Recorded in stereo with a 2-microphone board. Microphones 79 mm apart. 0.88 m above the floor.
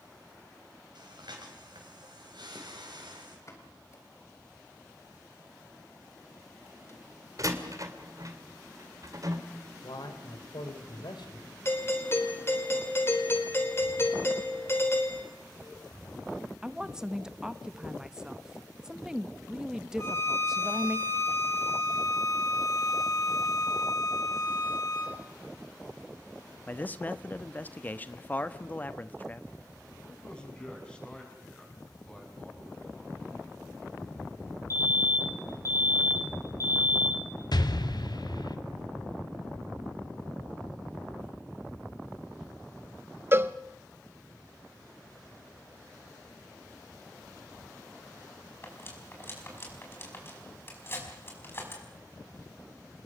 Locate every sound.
0.9 s breathing: 85° right, 4.5 m
3.5 s a pop: 40° left (ahead or behind), 4 m
7.4 s a door slam: 50° right (ahead or behind), 2.5 m
9.8 s a man speaking: 80° left, 3.5 m
11.7 s a doorbell: 35° left (ahead or behind), 3.5 m
16.6 s a woman speaking: 5° right (ahead or behind), 1.0 m
20.0 s a violin: 40° left (ahead or behind), 4.5 m
26.7 s a man speaking: 25° left (ahead or behind), 1.0 m
30.0 s a man speaking: 15° left (ahead or behind), 7.5 m
34.7 s a fire alarm: 50° left (ahead or behind), 4 m
37.5 s an explosion: 70° left (ahead or behind), 1.5 m
43.3 s a cowbell: 35° right (ahead or behind), 0.8 m
48.6 s cutlery clinking: 30° left (ahead or behind), 4.5 m